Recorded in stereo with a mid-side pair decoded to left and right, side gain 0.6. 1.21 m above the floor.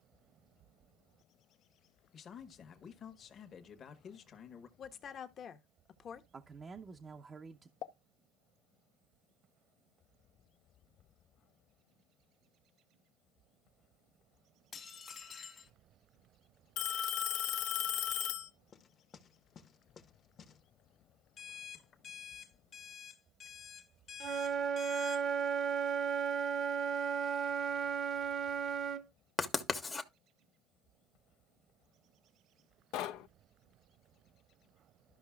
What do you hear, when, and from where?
2.1 s a man speaking: 40° left, 1.3 m
4.8 s a woman speaking: 45° left, 1.2 m
6.3 s a man speaking: 30° right, 0.6 m
7.8 s a pop: 65° left, 0.8 m
14.7 s dishes clattering: 35° left, 1.5 m
16.8 s a phone ringing: 70° left, 1.3 m
18.7 s knocking: 40° left, 1.1 m
21.4 s an alarm clock: 45° left, 1.4 m
24.2 s a flute: 45° right, 0.8 m
29.4 s writing: 20° left, 1.0 m
32.9 s knocking: 70° left, 0.7 m